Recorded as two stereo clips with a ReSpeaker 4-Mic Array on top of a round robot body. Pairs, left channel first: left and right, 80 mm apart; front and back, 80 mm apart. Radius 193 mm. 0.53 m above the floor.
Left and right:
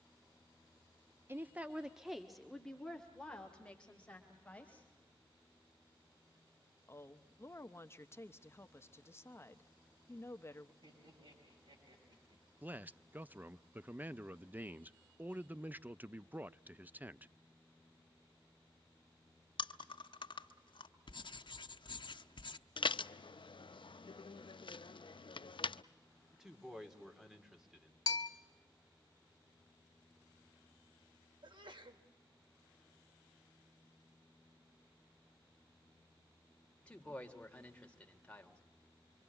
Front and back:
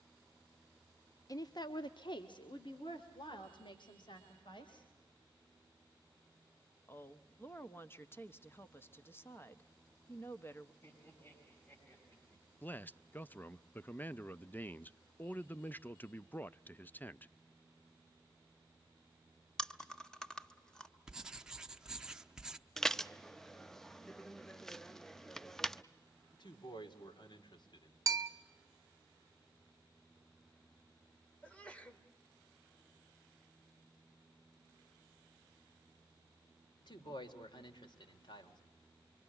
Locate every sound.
1.3 s a woman speaking: 35° right, 0.9 m; by 4.9 s 15° left, 3.5 m
6.9 s a woman speaking: 50° left, 1.2 m
10.8 s laughter: 65° right, 5.5 m
12.6 s a man speaking: 45° right, 0.6 m
19.6 s chewing: 80° left, 1.2 m
21.1 s writing: 100° left, 1.0 m
22.8 s dishes clattering: 85° left, 0.6 m
26.3 s a man speaking: 5° right, 3 m
28.1 s a bell: 130° left, 0.6 m
31.4 s a sneeze: 75° right, 2.5 m
36.8 s a man speaking: 15° left, 2.5 m